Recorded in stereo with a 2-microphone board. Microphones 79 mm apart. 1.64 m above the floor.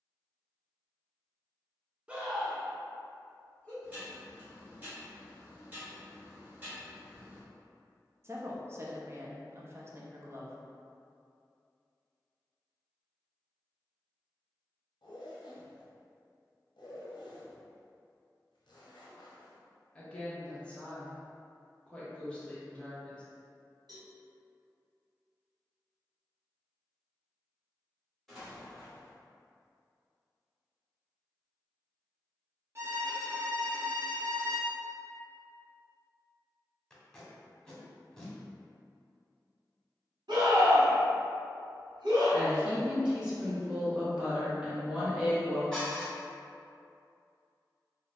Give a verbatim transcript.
Several, said Henriette, unfastening her glove. Again that sigh, quite ghostly in the darkness. Add a heaping teaspoonful of butter and one egg well.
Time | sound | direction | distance
2.1 | a scream | 15° right (ahead or behind) | 0.6 m
3.8 | ticking | 25° right (ahead or behind) | 1.2 m
8.2 | a woman speaking | 35° right (ahead or behind) | 0.5 m
15.0 | a zipper | 90° left | 0.6 m
19.9 | a woman speaking | 15° left (ahead or behind) | 1.0 m
23.9 | a cowbell | 65° right (ahead or behind) | 1.1 m
28.3 | an explosion | centre (ahead or behind) | 1.3 m
32.8 | a violin | 35° right (ahead or behind) | 0.9 m
36.9 | tape being pulled | 10° left (ahead or behind) | 0.8 m
40.3 | a scream | 80° right | 1.0 m
42.3 | a woman speaking | 10° right (ahead or behind) | 0.9 m
45.7 | dishes clattering | 10° left (ahead or behind) | 1.7 m